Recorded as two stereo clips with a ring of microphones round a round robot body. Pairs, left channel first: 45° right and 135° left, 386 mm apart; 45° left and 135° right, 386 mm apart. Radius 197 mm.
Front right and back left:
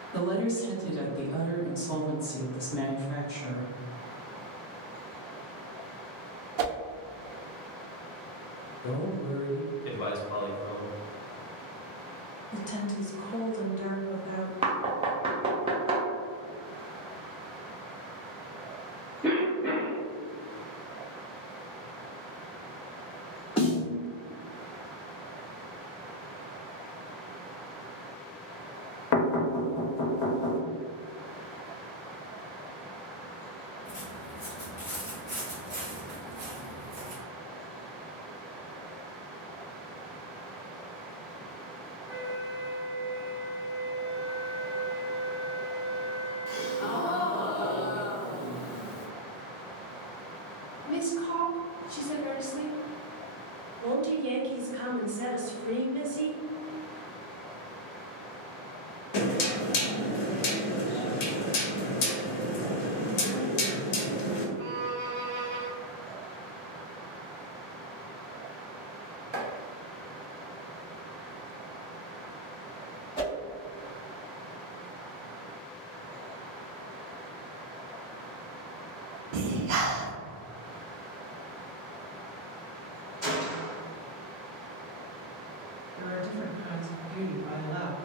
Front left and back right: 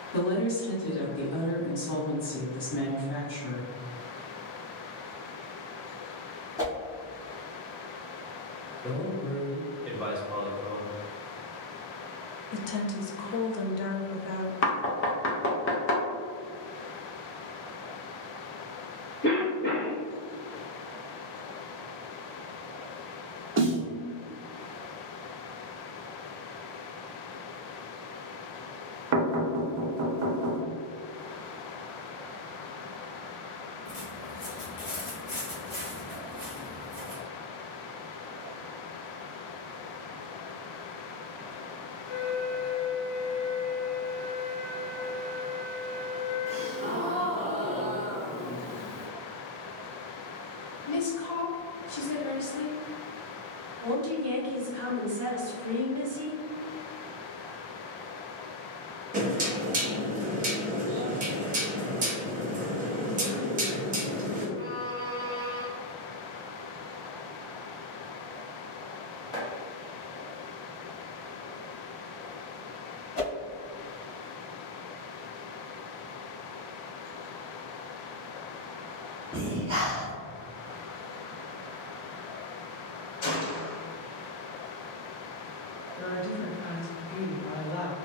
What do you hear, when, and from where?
0.1 s a woman speaking: 5° left, 1.6 m
6.6 s a whoosh: 145° left, 0.6 m
8.8 s a man speaking: 50° right, 0.6 m
12.5 s a woman speaking: 20° left, 0.6 m
14.6 s knocking: 70° left, 0.5 m
19.2 s a cough: 50° left, 0.9 m
23.6 s a snare drum: 110° right, 0.9 m
29.1 s knocking: 80° right, 0.7 m
33.9 s footsteps: 5° right, 1.1 m; by 37.2 s 150° left, 1.2 m
42.1 s a flute: 30° left, 0.8 m
46.5 s a gasp: 60° right, 0.6 m
50.9 s a woman speaking: 50° left, 1.0 m
53.8 s a woman speaking: 175° left, 0.9 m
59.1 s knocking: 65° right, 0.7 m
64.5 s a violin: 165° left, 1.0 m
69.3 s chopping: 115° left, 0.8 m
73.2 s a whoosh: 30° left, 1.6 m
79.3 s breathing: 145° left, 0.6 m
83.2 s a gunshot: 45° left, 1.5 m
86.0 s a woman speaking: 80° left, 1.2 m